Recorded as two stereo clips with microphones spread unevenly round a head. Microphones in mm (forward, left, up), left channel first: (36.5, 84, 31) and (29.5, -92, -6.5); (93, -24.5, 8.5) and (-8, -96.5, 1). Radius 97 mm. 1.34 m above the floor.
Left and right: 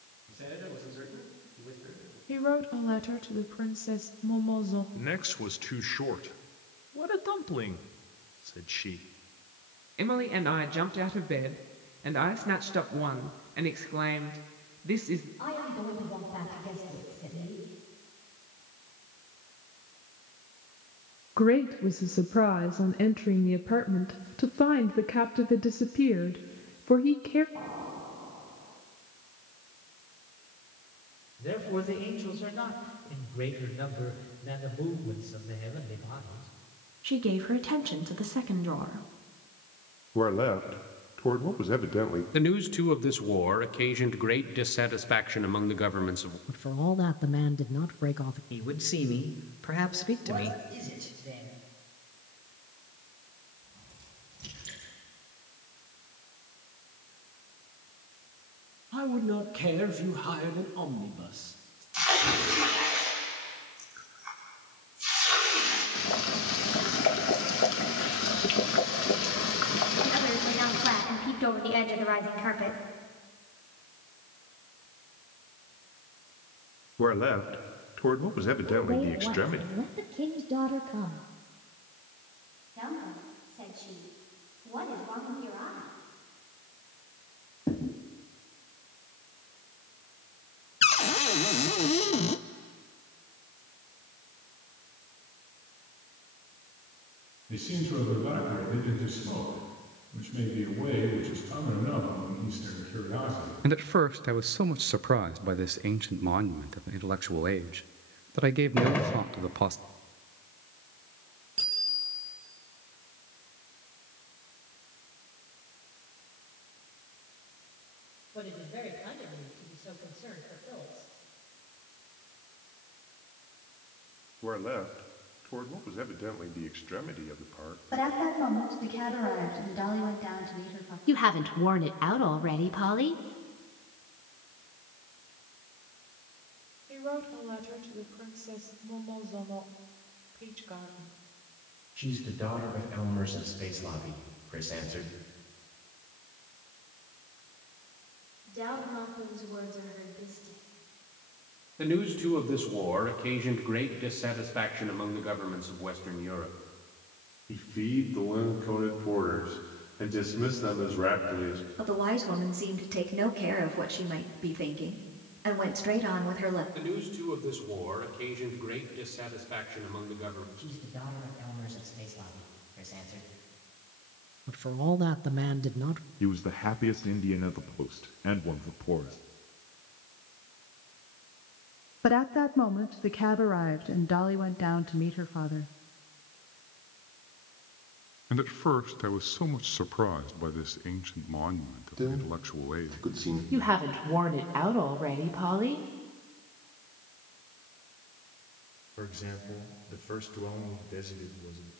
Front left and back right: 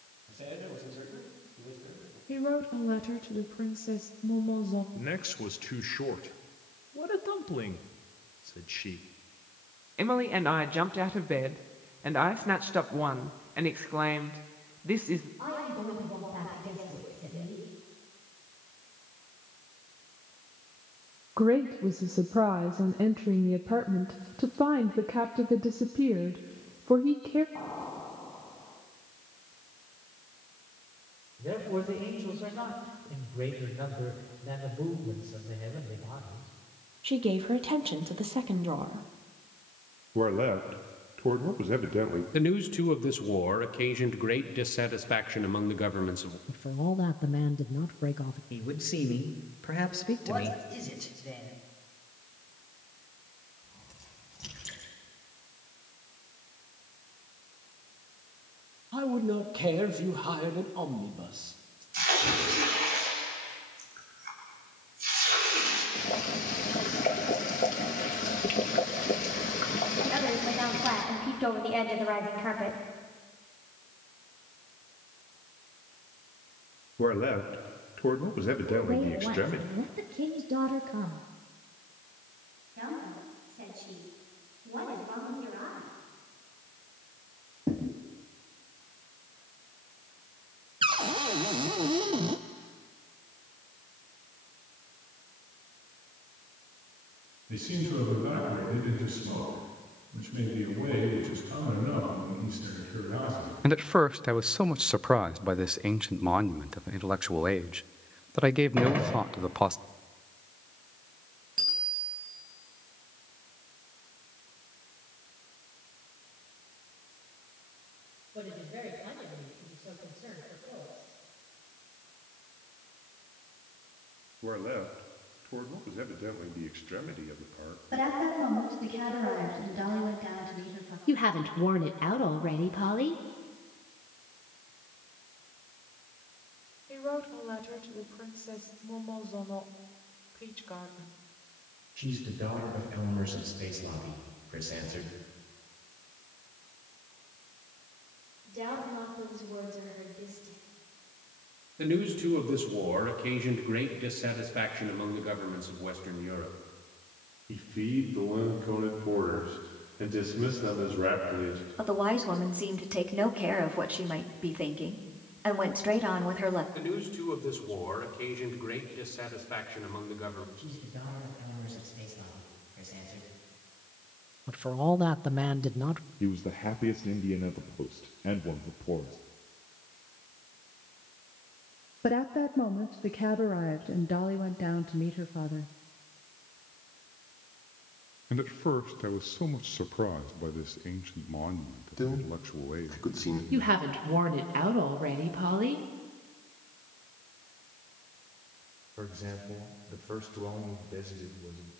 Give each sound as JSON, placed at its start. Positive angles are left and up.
{"t": 0.3, "sound": "a man speaking", "azimuth_deg": -110, "distance_m": 8.0}
{"t": 2.3, "sound": "a woman speaking", "azimuth_deg": 75, "distance_m": 1.0}
{"t": 5.0, "sound": "a man speaking", "azimuth_deg": 65, "distance_m": 1.2}
{"t": 10.0, "sound": "a woman speaking", "azimuth_deg": -70, "distance_m": 1.2}
{"t": 15.4, "sound": "a woman speaking", "azimuth_deg": 150, "distance_m": 8.0}
{"t": 21.4, "sound": "a woman speaking", "azimuth_deg": 140, "distance_m": 0.6}
{"t": 27.6, "sound": "an explosion", "azimuth_deg": -35, "distance_m": 6.5}
{"t": 31.4, "sound": "a man speaking", "azimuth_deg": 140, "distance_m": 6.0}
{"t": 37.0, "sound": "a woman speaking", "azimuth_deg": -100, "distance_m": 2.0}
{"t": 40.1, "sound": "a man speaking", "azimuth_deg": 160, "distance_m": 1.0}
{"t": 42.3, "sound": "a man speaking", "azimuth_deg": 65, "distance_m": 1.2}
{"t": 46.5, "sound": "a man speaking", "azimuth_deg": 65, "distance_m": 0.6}
{"t": 48.5, "sound": "a man speaking", "azimuth_deg": 70, "distance_m": 1.6}
{"t": 50.2, "sound": "a man speaking", "azimuth_deg": -50, "distance_m": 10.0}
{"t": 53.6, "sound": "a crack", "azimuth_deg": -60, "distance_m": 10.0}
{"t": 58.9, "sound": "a man speaking", "azimuth_deg": -90, "distance_m": 1.8}
{"t": 61.9, "sound": "tearing paper", "azimuth_deg": -175, "distance_m": 4.5}
{"t": 66.0, "sound": "boiling", "azimuth_deg": 85, "distance_m": 2.0}
{"t": 70.0, "sound": "a woman speaking", "azimuth_deg": 125, "distance_m": 4.0}
{"t": 77.0, "sound": "a man speaking", "azimuth_deg": 80, "distance_m": 1.3}
{"t": 78.6, "sound": "a woman speaking", "azimuth_deg": -155, "distance_m": 1.4}
{"t": 82.8, "sound": "a woman speaking", "azimuth_deg": -160, "distance_m": 8.0}
{"t": 87.7, "sound": "a thud", "azimuth_deg": 145, "distance_m": 1.8}
{"t": 90.8, "sound": "a cupboard door", "azimuth_deg": 150, "distance_m": 0.5}
{"t": 97.5, "sound": "a man speaking", "azimuth_deg": -155, "distance_m": 7.0}
{"t": 103.6, "sound": "a man speaking", "azimuth_deg": -60, "distance_m": 0.7}
{"t": 108.8, "sound": "a gunshot", "azimuth_deg": 140, "distance_m": 1.2}
{"t": 111.6, "sound": "a bicycle bell", "azimuth_deg": -150, "distance_m": 6.5}
{"t": 118.3, "sound": "a woman speaking", "azimuth_deg": 160, "distance_m": 6.0}
{"t": 124.4, "sound": "a man speaking", "azimuth_deg": 170, "distance_m": 1.9}
{"t": 127.9, "sound": "a woman speaking", "azimuth_deg": 165, "distance_m": 7.5}
{"t": 131.1, "sound": "a woman speaking", "azimuth_deg": 80, "distance_m": 1.2}
{"t": 136.9, "sound": "a woman speaking", "azimuth_deg": -40, "distance_m": 4.5}
{"t": 142.0, "sound": "a man speaking", "azimuth_deg": -175, "distance_m": 6.5}
{"t": 148.4, "sound": "a woman speaking", "azimuth_deg": -125, "distance_m": 6.0}
{"t": 151.8, "sound": "a man speaking", "azimuth_deg": -175, "distance_m": 3.0}
{"t": 157.5, "sound": "a man speaking", "azimuth_deg": 165, "distance_m": 3.5}
{"t": 161.8, "sound": "a woman speaking", "azimuth_deg": -65, "distance_m": 3.5}
{"t": 166.7, "sound": "a man speaking", "azimuth_deg": -35, "distance_m": 5.5}
{"t": 170.6, "sound": "a man speaking", "azimuth_deg": -170, "distance_m": 10.0}
{"t": 174.5, "sound": "a man speaking", "azimuth_deg": -65, "distance_m": 0.7}
{"t": 176.2, "sound": "a man speaking", "azimuth_deg": 95, "distance_m": 0.7}
{"t": 182.0, "sound": "a woman speaking", "azimuth_deg": 85, "distance_m": 0.6}
{"t": 188.3, "sound": "a man speaking", "azimuth_deg": 80, "distance_m": 0.7}
{"t": 192.0, "sound": "a man speaking", "azimuth_deg": -25, "distance_m": 3.0}
{"t": 193.5, "sound": "a woman speaking", "azimuth_deg": -165, "distance_m": 1.9}
{"t": 199.0, "sound": "a man speaking", "azimuth_deg": 135, "distance_m": 3.5}